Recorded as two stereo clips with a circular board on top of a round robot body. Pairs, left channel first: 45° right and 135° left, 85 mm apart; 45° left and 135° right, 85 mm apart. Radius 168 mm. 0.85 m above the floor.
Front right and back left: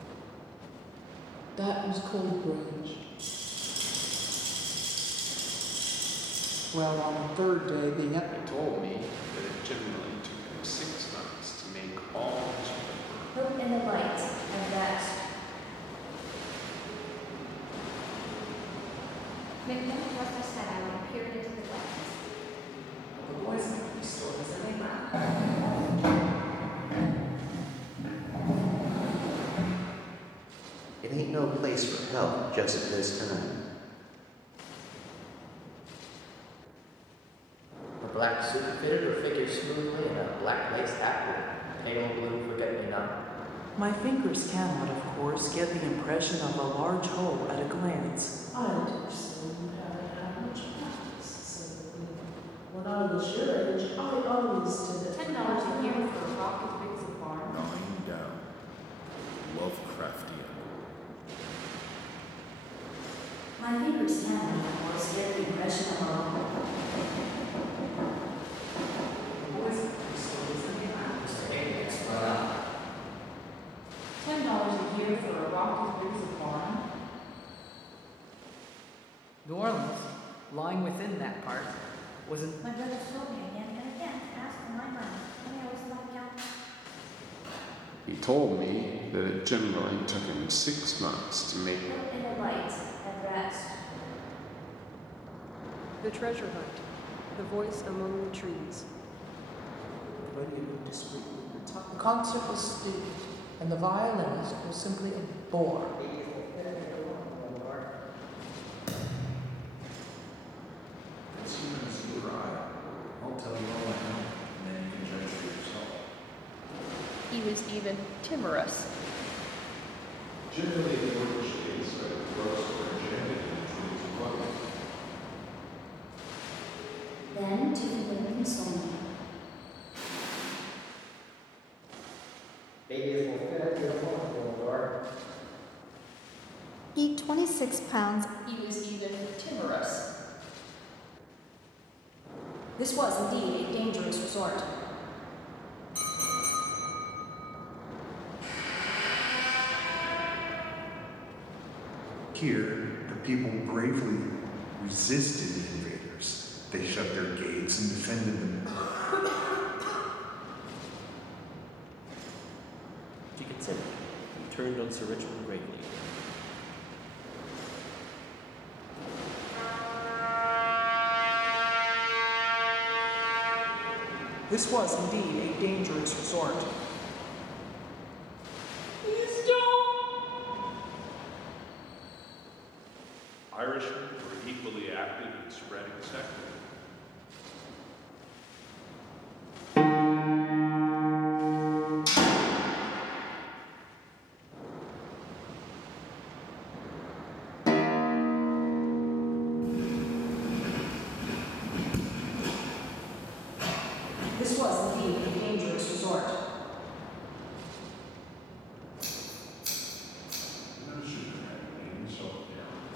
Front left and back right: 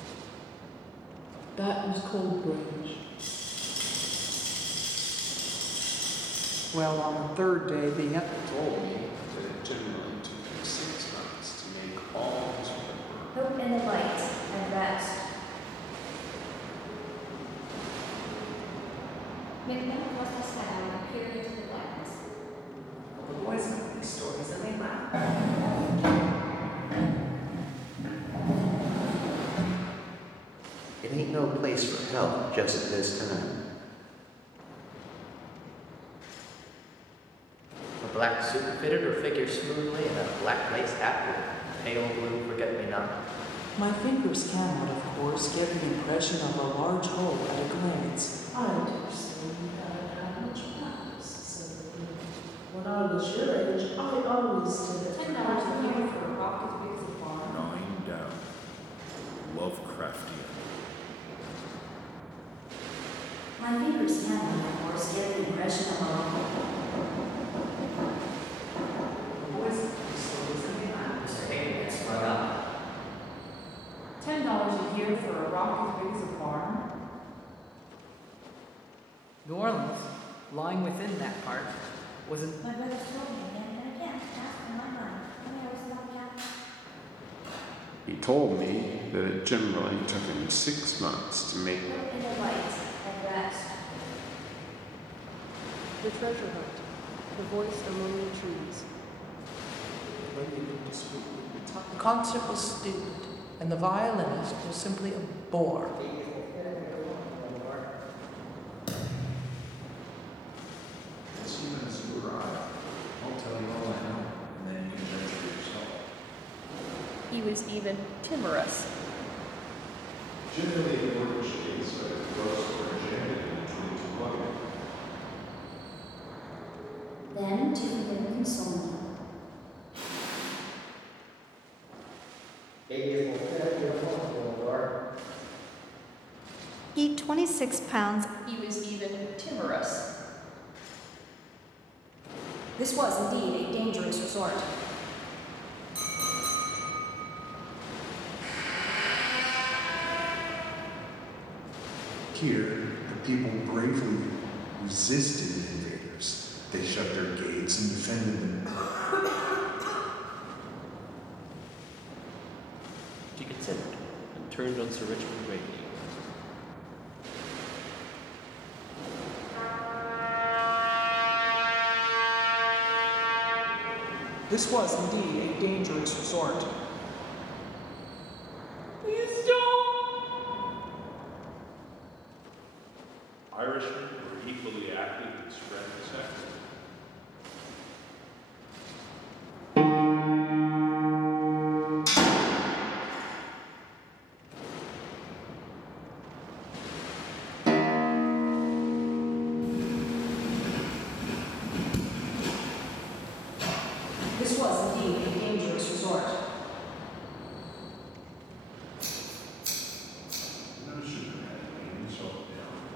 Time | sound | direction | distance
1.6 | a woman speaking | 105° left | 1.0 m
3.2 | a rattle | 125° left | 0.7 m
6.7 | a woman speaking | 155° left | 0.7 m
8.3 | a man speaking | 30° left | 1.3 m
13.3 | a woman speaking | 175° right | 1.5 m
19.7 | a woman speaking | 45° left | 1.4 m
23.2 | a woman speaking | 75° right | 2.5 m
25.1 | a sliding door | 95° right | 0.7 m
31.0 | a man speaking | 170° left | 1.2 m
38.0 | a man speaking | 35° right | 1.3 m
43.8 | a woman speaking | 65° left | 0.8 m
48.5 | a woman speaking | 95° right | 2.5 m
55.1 | a woman speaking | 40° left | 1.6 m
57.4 | a man speaking | 5° right | 0.7 m
63.6 | a woman speaking | 95° right | 2.5 m
66.3 | knocking | 105° right | 3 m
69.3 | a woman speaking | 35° right | 2.5 m
71.2 | a man speaking | 25° right | 2.5 m
74.2 | a woman speaking | 20° right | 2.0 m
79.5 | a man speaking | straight ahead | 0.9 m
82.6 | a woman speaking | 65° left | 1.3 m
86.4 | a crack | 125° right | 3 m
88.1 | a man speaking | 170° left | 0.6 m
91.9 | a woman speaking | 100° right | 2.5 m
96.0 | a woman speaking | 140° right | 0.7 m
100.2 | a woman speaking | 85° right | 1.1 m
101.9 | a woman speaking | 135° left | 1.0 m
106.0 | a man speaking | 100° right | 2.5 m
108.9 | a thud | 15° left | 0.7 m
111.3 | a man speaking | 15° left | 1.4 m
117.3 | a woman speaking | 100° right | 0.5 m
120.5 | a man speaking | 150° right | 3 m
127.3 | a woman speaking | 10° left | 1.7 m
129.9 | an explosion | 130° right | 1.5 m
132.9 | a man speaking | 115° right | 2.5 m
137.0 | a woman speaking | 55° right | 0.5 m
138.5 | a woman speaking | 55° right | 1.5 m
142.8 | a woman speaking | 85° right | 1.0 m
145.9 | a clink | 115° right | 2.5 m
148.4 | a squeak | 45° right | 1.1 m
152.3 | a man speaking | 155° right | 1.1 m
158.7 | a cough | 5° right | 1.1 m
163.4 | a man speaking | 15° right | 0.9 m
169.5 | a trumpet | 135° right | 2.5 m
174.5 | a woman speaking | 10° left | 0.9 m
179.0 | crying | 65° right | 0.7 m
183.5 | a man speaking | 135° right | 1.2 m
189.8 | a piano | 130° right | 1.1 m
192.1 | a door slam | 10° right | 1.7 m
197.7 | a guitar | 95° right | 1.1 m
199.6 | writing | 25° left | 1.7 m
204.4 | a woman speaking | 5° left | 1.6 m
209.0 | scissors | 135° right | 3 m
210.8 | a man speaking | 80° right | 2.5 m